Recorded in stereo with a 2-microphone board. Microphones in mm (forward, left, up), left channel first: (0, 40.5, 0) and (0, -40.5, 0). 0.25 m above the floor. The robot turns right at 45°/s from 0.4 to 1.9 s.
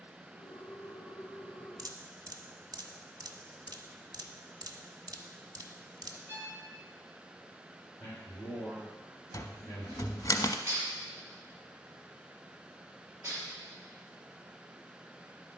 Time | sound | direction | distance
1.8 | dripping | 60° right (ahead or behind) | 0.8 m
6.3 | a violin | 30° left (ahead or behind) | 1.2 m
8.0 | a man speaking | 15° left (ahead or behind) | 2.5 m
9.3 | a cupboard door | 55° left (ahead or behind) | 0.5 m
10.7 | dishes clattering | 35° right (ahead or behind) | 2.5 m